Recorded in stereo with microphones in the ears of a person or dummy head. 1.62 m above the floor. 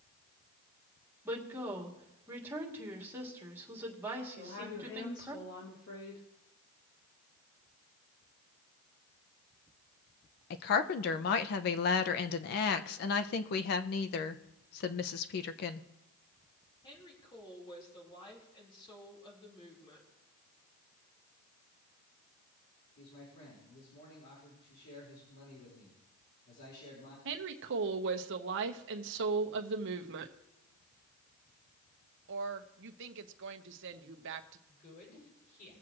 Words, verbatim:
But go, return to your sisters, whose advice you We'll have seem your to think hands full, I'm afraid. A carpenter might have a ladder and an axe, and I think we have neither, said Missus Peterkin. Henry Cole was the life and soul of the movement. He's my friend, and this morning offered to share his money with me, as I shared mine. Henry Cole was the life and soul of the movement. Or you think it's going to send you back to good? Yeah.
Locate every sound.
1.2 s a woman speaking: 10° right (ahead or behind), 2.5 m
4.3 s a woman speaking: 90° left, 3 m
10.5 s a woman speaking: 60° left (ahead or behind), 0.9 m
16.8 s a woman speaking: 30° left (ahead or behind), 4.5 m
23.0 s a man speaking: 75° left (ahead or behind), 5 m
27.2 s a woman speaking: 70° right (ahead or behind), 1.2 m
32.3 s a woman speaking: 70° right (ahead or behind), 1.1 m
34.7 s a woman speaking: 50° left (ahead or behind), 6.5 m